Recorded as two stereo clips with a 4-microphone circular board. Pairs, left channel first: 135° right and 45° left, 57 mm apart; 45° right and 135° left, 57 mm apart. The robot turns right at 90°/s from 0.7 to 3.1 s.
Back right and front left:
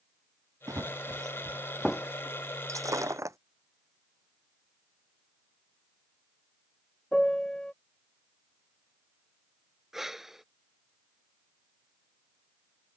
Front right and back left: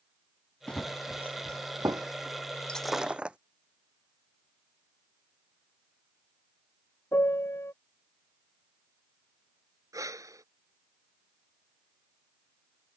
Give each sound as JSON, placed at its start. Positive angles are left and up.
{"t": 0.7, "sound": "running footsteps", "azimuth_deg": 25}
{"t": 2.7, "sound": "breaking glass", "azimuth_deg": 25}
{"t": 7.1, "sound": "a piano", "azimuth_deg": -60}
{"t": 9.9, "sound": "breathing", "azimuth_deg": 130}